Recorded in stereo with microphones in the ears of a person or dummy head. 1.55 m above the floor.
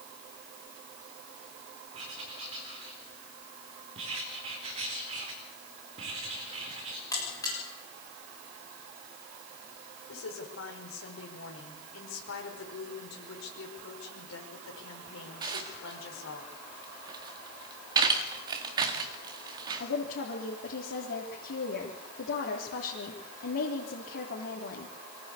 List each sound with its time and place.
1.9 s writing: 40° right (ahead or behind), 4 m
7.1 s a buzzer: 15° left (ahead or behind), 7.5 m
10.1 s a woman speaking: 70° left (ahead or behind), 5 m
15.4 s dishes clattering: 30° right (ahead or behind), 1.7 m
19.8 s a woman speaking: 70° left (ahead or behind), 3.5 m